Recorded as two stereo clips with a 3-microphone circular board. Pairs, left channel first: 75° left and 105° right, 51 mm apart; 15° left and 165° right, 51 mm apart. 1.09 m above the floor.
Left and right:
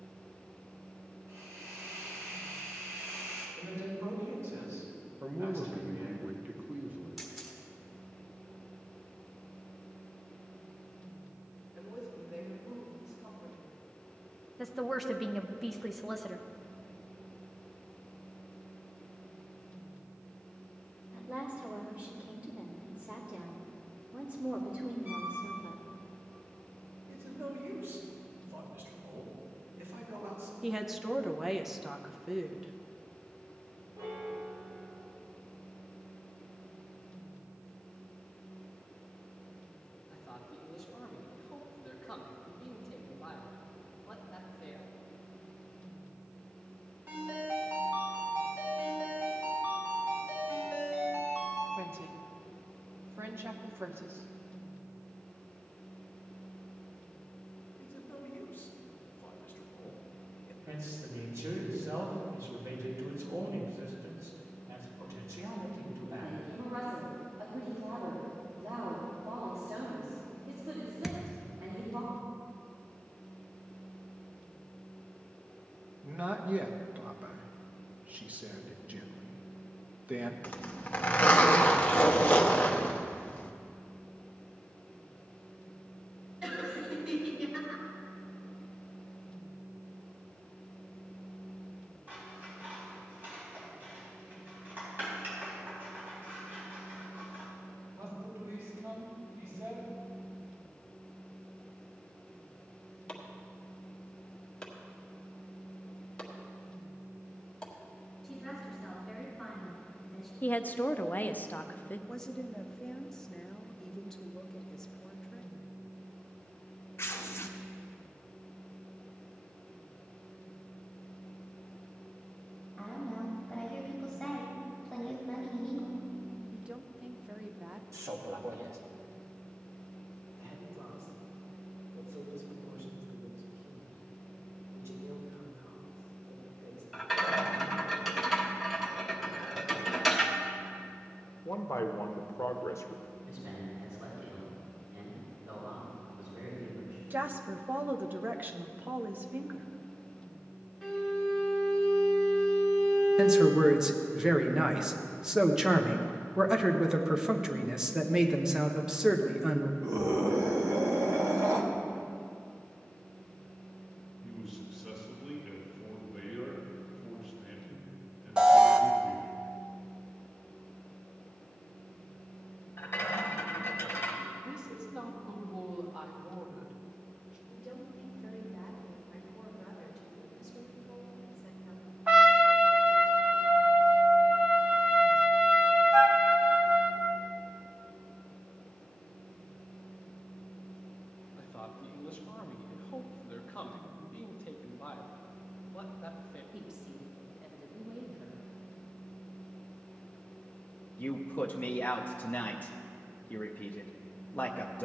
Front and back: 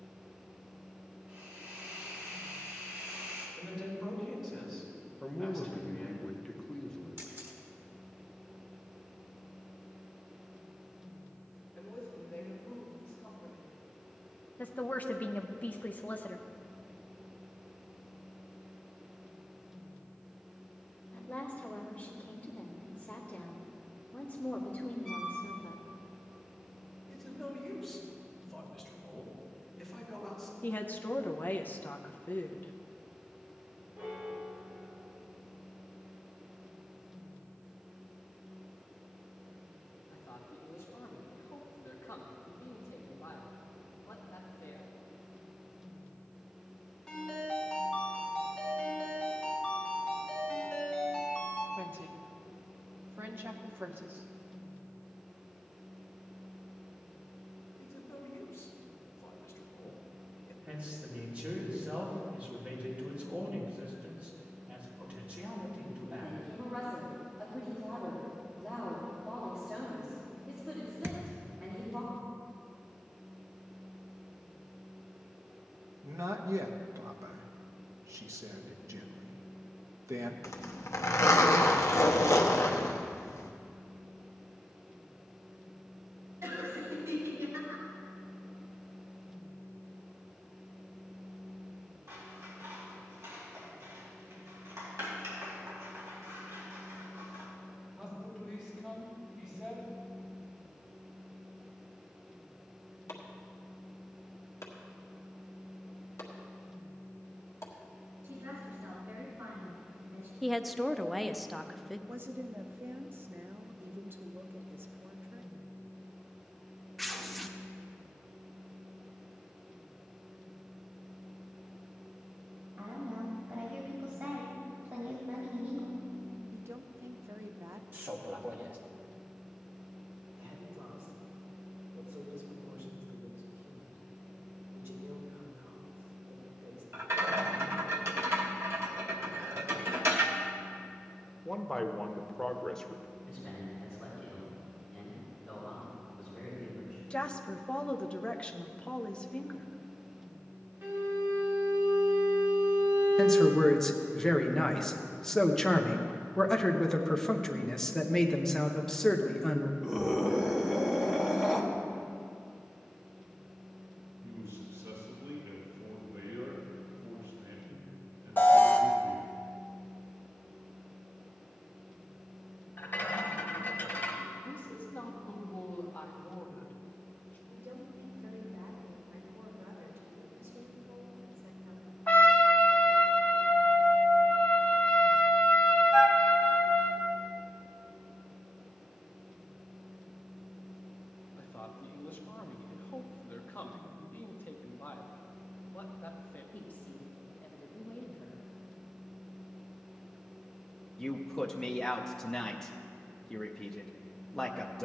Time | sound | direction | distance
1.3 | a hiss | 120° right | 2.5 m
3.6 | a woman speaking | 80° right | 4.5 m
5.2 | a man speaking | 55° right | 0.9 m
7.2 | a camera shutter | 170° left | 1.5 m
11.7 | a woman speaking | 60° right | 1.8 m
14.6 | a woman speaking | 15° right | 0.6 m
21.1 | a woman speaking | 45° right | 2 m
25.1 | a violin | 65° right | 4 m
27.1 | a man speaking | 70° right | 2.5 m
30.6 | a woman speaking | 20° right | 0.6 m
34.0 | a piano | 100° right | 2.5 m
40.1 | a man speaking | 5° right | 1.9 m
47.1 | a ringtone | 65° right | 4 m
51.8 | a woman speaking | 125° right | 0.9 m
57.8 | a man speaking | 25° left | 1.4 m
60.6 | a man speaking | 105° right | 3 m
66.2 | a woman speaking | 90° right | 2 m
71.0 | a thud | 170° left | 0.6 m
76.0 | a man speaking | 160° right | 0.9 m
80.4 | a zipper | 15° left | 0.9 m
86.4 | laughter | 170° right | 4.5 m
92.1 | scissors | 155° right | 3.5 m
98.0 | a man speaking | 90° right | 5 m
103.1 | chopping | 5° left | 1.5 m
108.2 | a woman speaking | 165° left | 2.5 m
110.4 | a woman speaking | 105° left | 0.5 m
112.1 | a woman speaking | 155° left | 0.7 m
117.0 | tearing paper | 105° left | 0.7 m
122.8 | a woman speaking | 160° left | 1.6 m
126.5 | a woman speaking | 170° right | 0.5 m
127.9 | a man speaking | 115° right | 1.4 m
130.4 | a man speaking | 130° right | 4 m
136.9 | a rattle | 165° left | 1.0 m
141.4 | a man speaking | 95° left | 0.7 m
143.2 | a man speaking | 85° right | 3 m
147.1 | a woman speaking | 50° right | 0.7 m
150.8 | a violin | 160° left | 1.2 m
153.2 | a man speaking | 50° right | 0.7 m
159.8 | a scream | 85° right | 1.7 m
164.2 | a man speaking | 175° left | 4 m
168.4 | an alarm | 35° right | 0.7 m
172.8 | a rattle | 55° left | 1.3 m
174.4 | a woman speaking | 35° right | 1.7 m
177.5 | a woman speaking | 170° right | 3.5 m
182.1 | a trumpet | 40° right | 0.9 m
185.9 | a flute | 90° right | 0.7 m
191.4 | a man speaking | 25° left | 0.9 m
196.5 | a woman speaking | 30° right | 1.4 m
201.0 | a man speaking | 85° left | 0.6 m